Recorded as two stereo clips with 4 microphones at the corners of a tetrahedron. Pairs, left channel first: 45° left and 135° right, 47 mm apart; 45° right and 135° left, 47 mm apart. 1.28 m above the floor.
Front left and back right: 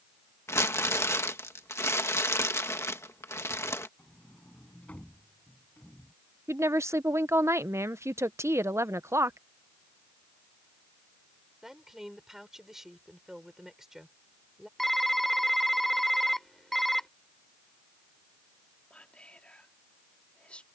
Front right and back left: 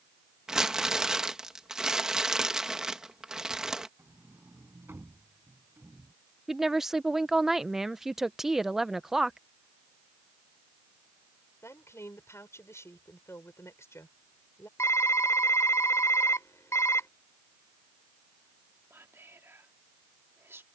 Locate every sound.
0.5 s crumpling: 60° left
4.0 s a sliding door: 105° left
6.5 s a woman speaking: 140° right
11.6 s a woman speaking: 55° right
14.8 s typing on a keyboard: 40° right
18.9 s whispering: 110° left